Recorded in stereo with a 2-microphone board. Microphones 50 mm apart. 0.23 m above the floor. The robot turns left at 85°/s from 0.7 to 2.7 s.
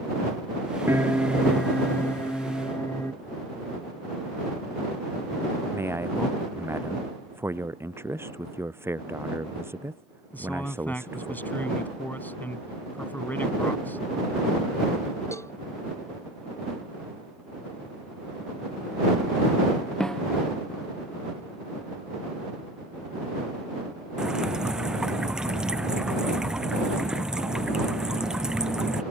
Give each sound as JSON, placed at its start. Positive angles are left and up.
{"t": 0.9, "sound": "a piano", "azimuth_deg": -120}
{"t": 5.7, "sound": "a man speaking", "side_deg": -55}
{"t": 10.3, "sound": "a man speaking", "side_deg": 40}
{"t": 15.3, "sound": "a cowbell", "side_deg": 75}
{"t": 20.0, "sound": "a snare drum", "side_deg": 10}
{"t": 24.2, "sound": "dripping", "side_deg": -15}